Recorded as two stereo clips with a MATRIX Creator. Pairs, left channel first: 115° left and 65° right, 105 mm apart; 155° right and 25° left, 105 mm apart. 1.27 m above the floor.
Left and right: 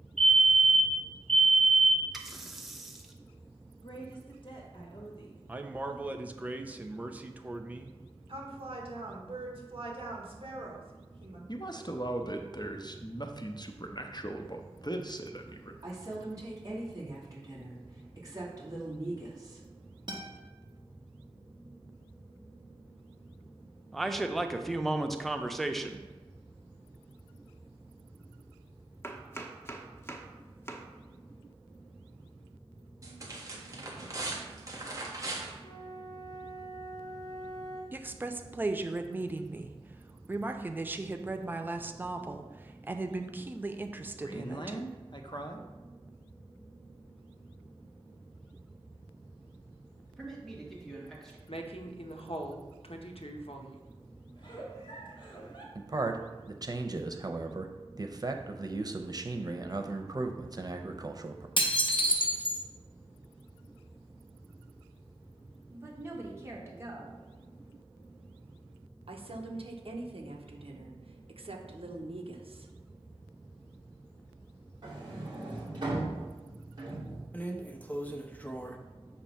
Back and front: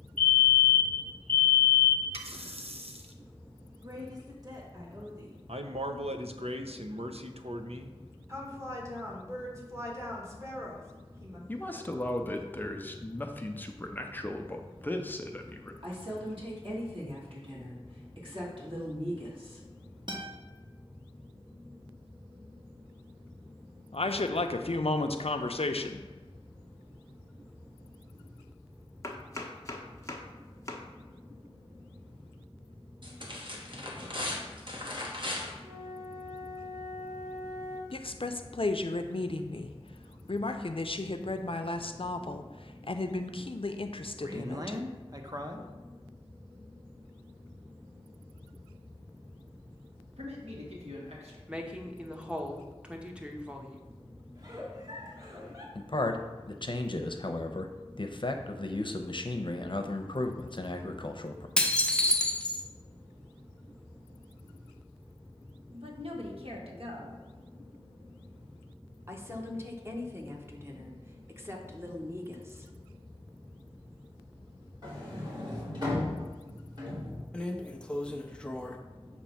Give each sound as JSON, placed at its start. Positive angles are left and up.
{"t": 0.2, "sound": "a fire alarm", "azimuth_deg": 165, "distance_m": 0.9}
{"t": 2.1, "sound": "a running tap", "azimuth_deg": 20, "distance_m": 0.7}
{"t": 3.8, "sound": "a woman speaking", "azimuth_deg": 75, "distance_m": 1.5}
{"t": 5.5, "sound": "a man speaking", "azimuth_deg": 10, "distance_m": 0.6}
{"t": 8.3, "sound": "a woman speaking", "azimuth_deg": -35, "distance_m": 1.7}
{"t": 11.5, "sound": "a man speaking", "azimuth_deg": 135, "distance_m": 0.5}
{"t": 15.8, "sound": "a woman speaking", "azimuth_deg": -15, "distance_m": 2.5}
{"t": 20.1, "sound": "a guitar", "azimuth_deg": -25, "distance_m": 1.1}
{"t": 23.9, "sound": "a man speaking", "azimuth_deg": -160, "distance_m": 0.5}
{"t": 29.0, "sound": "chopping", "azimuth_deg": 160, "distance_m": 0.8}
{"t": 33.0, "sound": "tearing paper", "azimuth_deg": -10, "distance_m": 1.3}
{"t": 35.6, "sound": "a flute", "azimuth_deg": 80, "distance_m": 1.3}
{"t": 37.9, "sound": "a woman speaking", "azimuth_deg": -140, "distance_m": 0.5}
{"t": 44.2, "sound": "a man speaking", "azimuth_deg": 75, "distance_m": 0.8}
{"t": 50.2, "sound": "a man speaking", "azimuth_deg": 25, "distance_m": 1.7}
{"t": 51.5, "sound": "a woman speaking", "azimuth_deg": 100, "distance_m": 0.8}
{"t": 54.4, "sound": "a giggle", "azimuth_deg": 75, "distance_m": 1.4}
{"t": 55.8, "sound": "a man speaking", "azimuth_deg": -120, "distance_m": 0.6}
{"t": 61.6, "sound": "dishes clattering", "azimuth_deg": 125, "distance_m": 0.7}
{"t": 65.7, "sound": "a woman speaking", "azimuth_deg": -5, "distance_m": 1.4}
{"t": 69.1, "sound": "a woman speaking", "azimuth_deg": -45, "distance_m": 1.1}
{"t": 74.8, "sound": "a sliding door", "azimuth_deg": -20, "distance_m": 2.5}
{"t": 77.3, "sound": "a drawer", "azimuth_deg": 145, "distance_m": 0.5}